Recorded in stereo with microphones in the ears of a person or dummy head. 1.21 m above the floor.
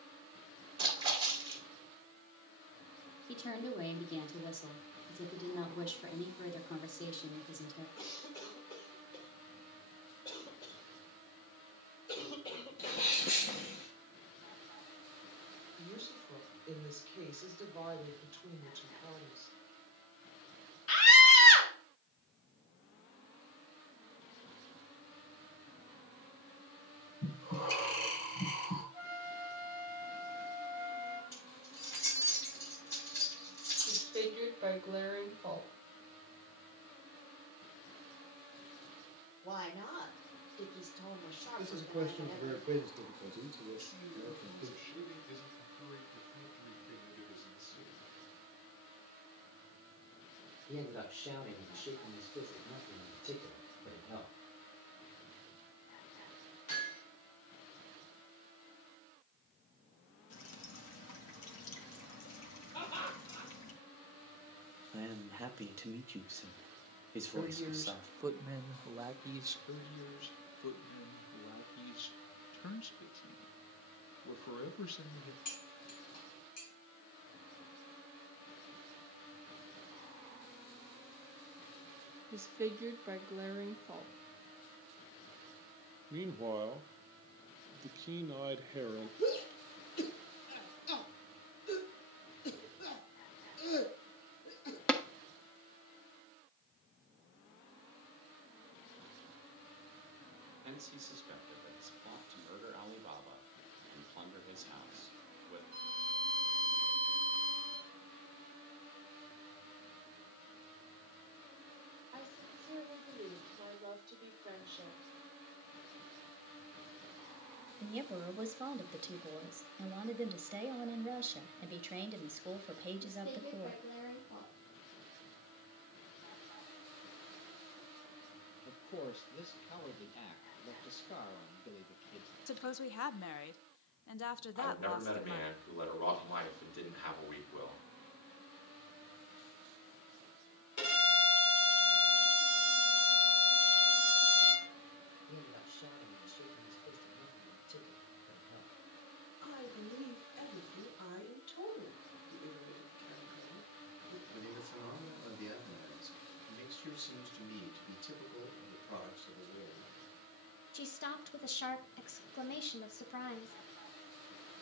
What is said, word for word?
He turned away and began to whistle, as if he did not wish for any further conversation with his interpreter. The usufruct in this case is divided between the two parties. Disfigured by glaring fault. Why not? Dickie's tone was sharper. This is a question of the very greatest difficulty to which American people... Shaving isn't conferring the perfunctory thing that it is in sitting. He ended up shouting and shaking his fist at nothing in particular, but it helped. I am happy to meet you, sir. His voice was soft. Footmen, lackeys, courtiers, footmen, lackeys, turnspitsmen were forever sending him. Disfigured by glaring fault. Meanwhile, the keen-eyed heron Hence he suspected that his plot to murder Ali Baba and plunder his house was... I sincerely believed my love to be friendship. The emperor was fond of the two boys and wanted them to stay on in Russia and be trained in the school for pages of the court. Of course, this cowardly act left a scar on Billy the Kid's... Suppose we had married, and after that I've never met a man who led a rotten life and didn't have a weak will. He ended up shouting and shaking his fist at nothing in particular, but it helped. I believe everything I am told, reiterated the category. Winnie, the phenomena of the Apennines, mixture seems to me to be typical of the products of a whirlwind. She stopped with a sharp exclamation of surprise.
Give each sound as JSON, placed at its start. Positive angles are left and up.
{"t": 0.8, "sound": "a splash", "side_deg": -25, "distance_m": 2.5}
{"t": 3.3, "sound": "a woman speaking", "side_deg": 25, "distance_m": 1.9}
{"t": 8.0, "sound": "a cough", "side_deg": 20, "distance_m": 3.0}
{"t": 12.8, "sound": "a sneeze", "side_deg": 40, "distance_m": 1.2}
{"t": 15.8, "sound": "a woman speaking", "side_deg": -15, "distance_m": 4.0}
{"t": 20.9, "sound": "a scream", "side_deg": 85, "distance_m": 2.5}
{"t": 27.2, "sound": "breathing", "side_deg": 80, "distance_m": 5.0}
{"t": 28.9, "sound": "a flute", "side_deg": -15, "distance_m": 2.5}
{"t": 31.3, "sound": "keys jangling", "side_deg": 15, "distance_m": 5.0}
{"t": 33.9, "sound": "a woman speaking", "side_deg": -30, "distance_m": 4.5}
{"t": 39.4, "sound": "a woman speaking", "side_deg": 25, "distance_m": 5.0}
{"t": 41.6, "sound": "a man speaking", "side_deg": -40, "distance_m": 3.5}
{"t": 43.7, "sound": "a man speaking", "side_deg": 75, "distance_m": 6.5}
{"t": 50.7, "sound": "a man speaking", "side_deg": 5, "distance_m": 3.0}
{"t": 56.7, "sound": "hammering", "side_deg": 45, "distance_m": 5.5}
{"t": 60.3, "sound": "dripping", "side_deg": 80, "distance_m": 1.6}
{"t": 62.7, "sound": "laughter", "side_deg": 20, "distance_m": 3.0}
{"t": 64.9, "sound": "a man speaking", "side_deg": -15, "distance_m": 1.1}
{"t": 67.3, "sound": "a man speaking", "side_deg": -20, "distance_m": 0.5}
{"t": 69.7, "sound": "a man speaking", "side_deg": 80, "distance_m": 1.1}
{"t": 75.5, "sound": "cutlery clinking", "side_deg": 45, "distance_m": 2.0}
{"t": 82.3, "sound": "a woman speaking", "side_deg": -15, "distance_m": 0.6}
{"t": 86.1, "sound": "a man speaking", "side_deg": -15, "distance_m": 0.6}
{"t": 89.2, "sound": "a shout", "side_deg": 50, "distance_m": 2.0}
{"t": 94.9, "sound": "tapping", "side_deg": 5, "distance_m": 0.8}
{"t": 100.6, "sound": "a man speaking", "side_deg": -40, "distance_m": 1.8}
{"t": 105.7, "sound": "a violin", "side_deg": -30, "distance_m": 2.5}
{"t": 112.1, "sound": "a woman speaking", "side_deg": -25, "distance_m": 4.0}
{"t": 117.8, "sound": "a woman speaking", "side_deg": -10, "distance_m": 1.3}
{"t": 123.0, "sound": "a woman speaking", "side_deg": 65, "distance_m": 2.5}
{"t": 128.7, "sound": "a man speaking", "side_deg": 40, "distance_m": 1.0}
{"t": 132.5, "sound": "a woman speaking", "side_deg": 75, "distance_m": 0.5}
{"t": 134.6, "sound": "a man speaking", "side_deg": 70, "distance_m": 3.0}
{"t": 140.8, "sound": "a violin", "side_deg": 60, "distance_m": 4.0}
{"t": 145.3, "sound": "a man speaking", "side_deg": 80, "distance_m": 5.0}
{"t": 149.4, "sound": "a woman speaking", "side_deg": 65, "distance_m": 6.0}
{"t": 154.3, "sound": "a man speaking", "side_deg": 65, "distance_m": 6.0}
{"t": 160.7, "sound": "a woman speaking", "side_deg": 55, "distance_m": 1.2}